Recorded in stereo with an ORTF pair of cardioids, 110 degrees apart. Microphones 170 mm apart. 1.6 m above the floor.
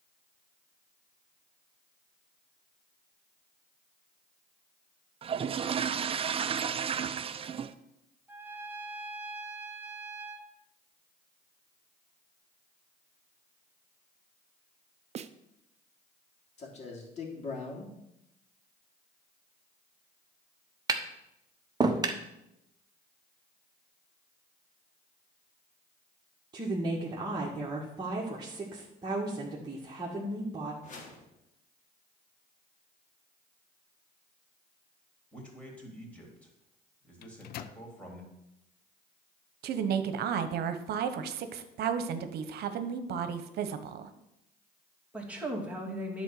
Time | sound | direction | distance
5.2 | a toilet flushing | 35° right | 0.5 m
8.3 | a trumpet | 10° right | 1.0 m
15.2 | a snare drum | 40° right | 0.6 m
16.6 | a man speaking | 40° left | 3 m
20.9 | tapping | 25° right | 1.1 m
26.5 | a woman speaking | 25° right | 1.7 m
30.8 | a whoosh | 50° left | 2 m
35.3 | a man speaking | 10° left | 3.5 m
37.2 | a microwave | 70° left | 0.6 m
39.6 | a woman speaking | 70° right | 1.0 m
45.1 | a woman speaking | 5° right | 2.5 m